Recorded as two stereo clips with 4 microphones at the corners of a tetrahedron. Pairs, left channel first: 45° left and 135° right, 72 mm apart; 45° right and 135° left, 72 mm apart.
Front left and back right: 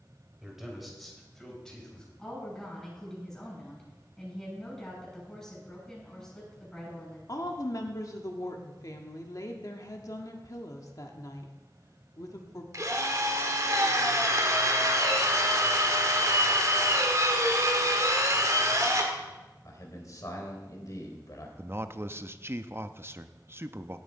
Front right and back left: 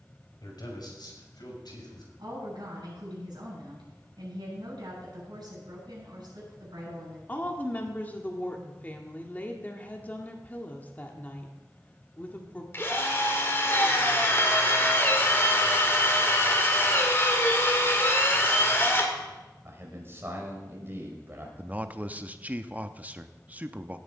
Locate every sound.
0.4 s a man speaking: 50° right, 3.5 m; by 2.1 s 35° right, 4.5 m
2.2 s a woman speaking: 125° left, 7.5 m
7.3 s a woman speaking: 20° left, 1.6 m
12.7 s a drill: 95° right, 1.9 m
19.6 s a man speaking: 80° left, 3 m
21.6 s a man speaking: 170° right, 0.6 m